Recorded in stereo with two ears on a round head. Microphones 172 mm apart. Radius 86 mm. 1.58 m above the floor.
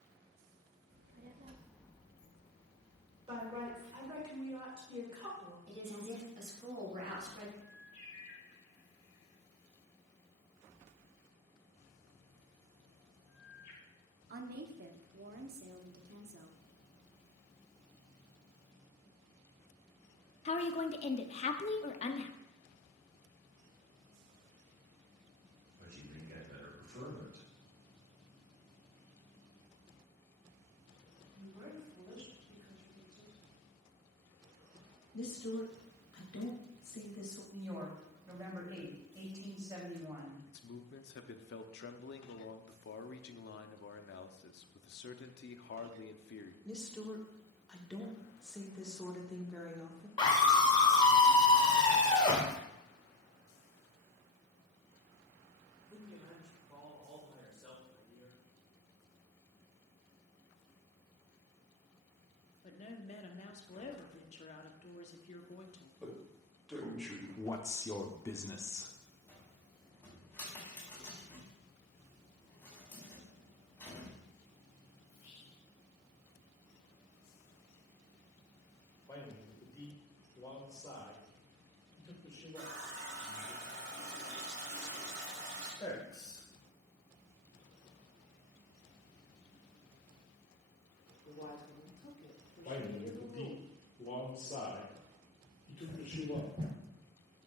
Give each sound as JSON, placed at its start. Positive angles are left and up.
{"t": 0.9, "sound": "a child speaking", "side_deg": -60, "distance_m": 1.0}
{"t": 3.3, "sound": "a woman speaking", "side_deg": -30, "distance_m": 1.6}
{"t": 5.7, "sound": "a woman speaking", "side_deg": -40, "distance_m": 3.0}
{"t": 7.6, "sound": "a bird", "side_deg": 75, "distance_m": 2.5}
{"t": 14.3, "sound": "a woman speaking", "side_deg": -60, "distance_m": 0.8}
{"t": 20.4, "sound": "a woman speaking", "side_deg": 35, "distance_m": 0.6}
{"t": 25.8, "sound": "a man speaking", "side_deg": -55, "distance_m": 3.0}
{"t": 31.4, "sound": "a woman speaking", "side_deg": -25, "distance_m": 3.0}
{"t": 35.1, "sound": "a woman speaking", "side_deg": 85, "distance_m": 2.0}
{"t": 37.5, "sound": "a woman speaking", "side_deg": -20, "distance_m": 3.0}
{"t": 40.5, "sound": "a man speaking", "side_deg": 65, "distance_m": 0.6}
{"t": 46.6, "sound": "a woman speaking", "side_deg": 5, "distance_m": 1.4}
{"t": 50.2, "sound": "a scream", "side_deg": 25, "distance_m": 1.7}
{"t": 55.9, "sound": "a man speaking", "side_deg": -5, "distance_m": 2.0}
{"t": 62.6, "sound": "a woman speaking", "side_deg": 40, "distance_m": 0.8}
{"t": 66.0, "sound": "a man speaking", "side_deg": 0, "distance_m": 2.5}
{"t": 67.4, "sound": "a man speaking", "side_deg": 15, "distance_m": 0.6}
{"t": 69.3, "sound": "a cupboard door", "side_deg": 10, "distance_m": 2.5}
{"t": 75.1, "sound": "whispering", "side_deg": 75, "distance_m": 2.5}
{"t": 79.1, "sound": "a man speaking", "side_deg": 20, "distance_m": 2.0}
{"t": 82.5, "sound": "a running tap", "side_deg": -70, "distance_m": 2.5}
{"t": 85.8, "sound": "a man speaking", "side_deg": 25, "distance_m": 1.3}
{"t": 91.2, "sound": "a woman speaking", "side_deg": 45, "distance_m": 0.9}
{"t": 92.7, "sound": "a man speaking", "side_deg": 45, "distance_m": 1.5}
{"t": 95.9, "sound": "knocking", "side_deg": -30, "distance_m": 3.5}